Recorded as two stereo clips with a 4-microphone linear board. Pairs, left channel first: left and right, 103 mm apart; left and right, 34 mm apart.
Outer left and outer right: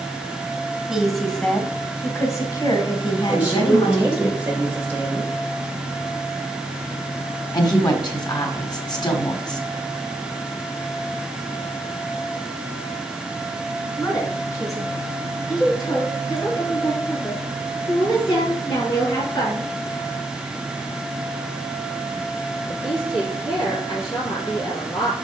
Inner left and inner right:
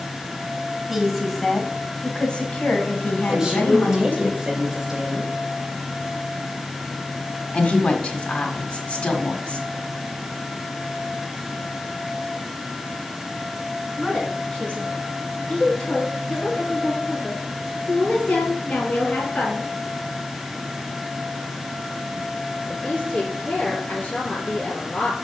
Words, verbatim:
These, he said, he could secure if he had she ready money. Take it, said Missus Daly. And he wiped his eyes still once. Mother, she said, Peter took little Isabel Cooper to cool it down. Now we'll have fun. If you take care, I shall not be at a loss,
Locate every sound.
0.9 s a woman speaking: 5° right (ahead or behind), 1.2 m; by 4.3 s 60° left (ahead or behind), 2.5 m
3.3 s a woman speaking: 15° right (ahead or behind), 3 m
7.5 s a woman speaking: 45° left (ahead or behind), 1.3 m
14.0 s a woman speaking: 35° left (ahead or behind), 3 m
17.9 s a woman speaking: 50° left (ahead or behind), 3.5 m
22.7 s a woman speaking: 45° left (ahead or behind), 3.5 m